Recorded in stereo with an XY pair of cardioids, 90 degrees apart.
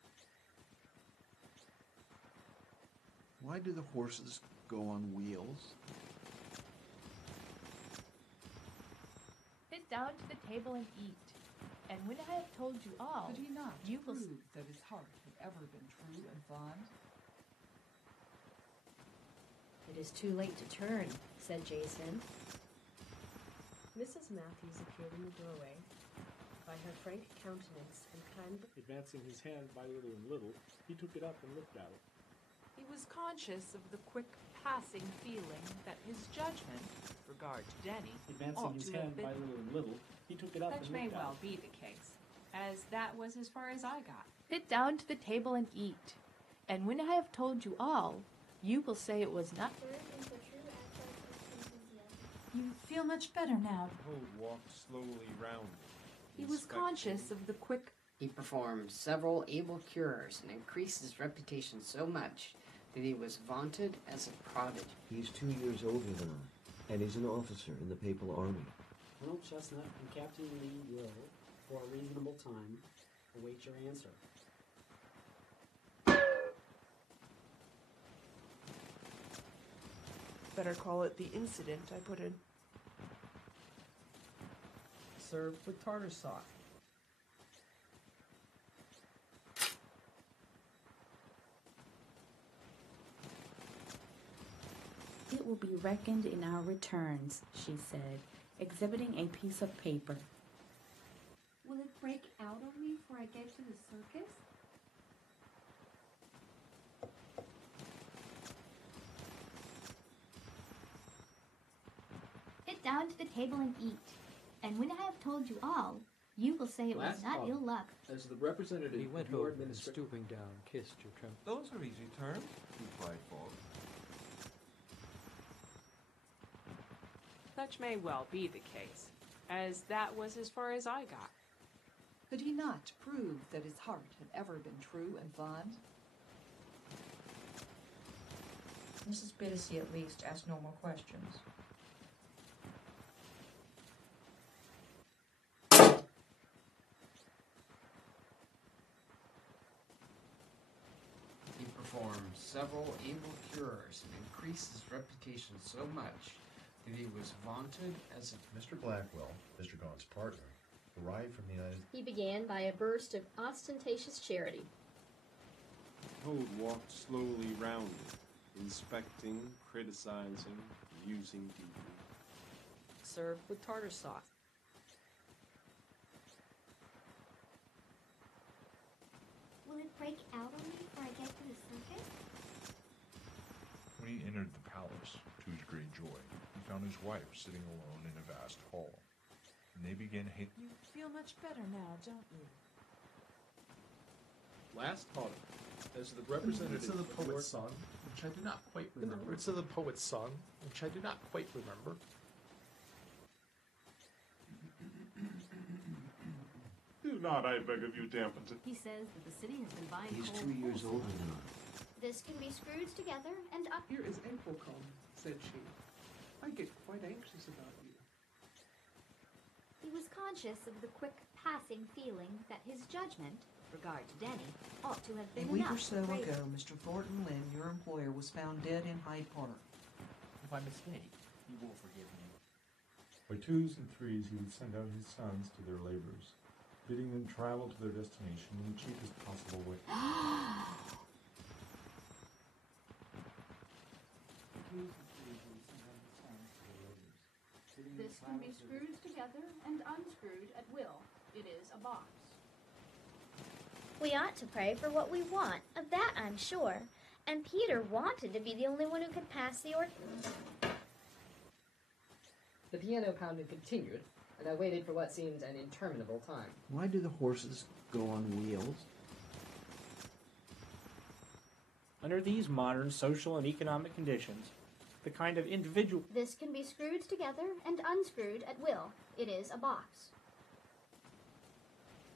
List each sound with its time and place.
3.4 s a man speaking: 40° right, 0.6 m
9.7 s a woman speaking: 25° right, 0.8 m
13.3 s a woman speaking: 35° right, 1.0 m
19.9 s a woman speaking: 60° left, 0.8 m
23.9 s a woman speaking: 30° left, 0.7 m
28.8 s a man speaking: 45° left, 0.6 m
32.8 s a woman speaking: 5° left, 0.6 m
38.3 s a man speaking: 65° right, 0.9 m
40.7 s a woman speaking: 35° right, 1.0 m
44.5 s a woman speaking: 20° right, 0.5 m
49.8 s a woman speaking: 65° right, 1.4 m
52.5 s a woman speaking: 55° left, 1.0 m
54.0 s a man speaking: 10° right, 0.7 m
56.4 s a woman speaking: 25° right, 0.6 m
58.2 s a man speaking: 60° right, 0.9 m
65.1 s a man speaking: 5° right, 0.6 m
69.2 s a man speaking: 65° left, 0.8 m
76.1 s a gunshot: 70° right, 1.0 m
80.6 s a woman speaking: 25° right, 0.7 m
85.2 s a woman speaking: 25° right, 0.8 m
89.6 s tearing paper: 40° left, 0.7 m
95.3 s a woman speaking: 55° right, 0.7 m
101.6 s a woman speaking: 65° right, 1.0 m
107.0 s tapping: 55° left, 0.9 m
112.7 s a woman speaking: 35° right, 1.1 m
116.9 s a man speaking: 70° left, 0.7 m
118.9 s a man speaking: 50° left, 0.6 m
121.5 s a man speaking: 10° right, 0.8 m
127.6 s a woman speaking: 45° left, 0.6 m
132.3 s a woman speaking: 60° right, 0.8 m
139.1 s a woman speaking: 55° right, 1.4 m
145.7 s a door slam: 65° left, 0.7 m
151.6 s a man speaking: 50° right, 1.4 m
158.5 s a man speaking: 65° right, 1.4 m
161.9 s a woman speaking: 25° right, 0.7 m
166.2 s a man speaking: 60° right, 0.7 m
173.0 s a woman speaking: 10° right, 0.6 m
179.7 s a woman speaking: 65° left, 1.2 m
184.0 s a man speaking: 10° right, 0.7 m
190.6 s a woman speaking: 40° left, 0.6 m
194.7 s a man speaking: 40° right, 0.8 m
196.4 s a man speaking: 50° right, 1.6 m
199.0 s a man speaking: 20° right, 0.7 m
204.5 s a cough: 50° right, 1.3 m
207.0 s a man speaking: 60° right, 0.9 m
208.7 s a woman speaking: 35° right, 1.1 m
210.1 s a man speaking: 50° right, 1.3 m
212.0 s a woman speaking: 65° left, 0.9 m
213.9 s a woman speaking: 65° right, 1.1 m
219.8 s a woman speaking: 30° right, 0.7 m
225.4 s a woman speaking: 60° left, 1.1 m
230.4 s a man speaking: 25° right, 0.9 m
233.3 s a man speaking: 55° right, 1.3 m
239.9 s a gasp: 55° right, 1.6 m
244.5 s a man speaking: 60° right, 1.5 m
247.9 s a woman speaking: 60° right, 0.9 m
254.0 s a woman speaking: 5° left, 0.7 m
260.0 s a drawer: 70° left, 1.0 m
262.7 s a man speaking: 65° left, 0.9 m
266.7 s a man speaking: 10° right, 0.5 m
272.0 s a man speaking: 55° right, 0.6 m
276.1 s a woman speaking: 25° left, 0.7 m